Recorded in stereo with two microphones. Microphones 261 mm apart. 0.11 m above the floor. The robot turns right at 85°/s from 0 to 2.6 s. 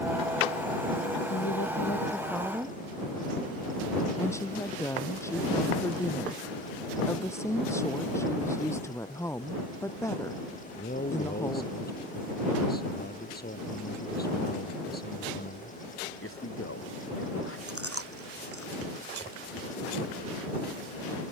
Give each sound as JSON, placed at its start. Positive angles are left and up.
{"t": 1.3, "sound": "a woman speaking", "azimuth_deg": 85}
{"t": 4.2, "sound": "a woman speaking", "side_deg": 10}
{"t": 10.8, "sound": "a man speaking", "side_deg": 40}
{"t": 16.2, "sound": "a man speaking", "side_deg": 60}
{"t": 17.7, "sound": "chewing", "side_deg": -65}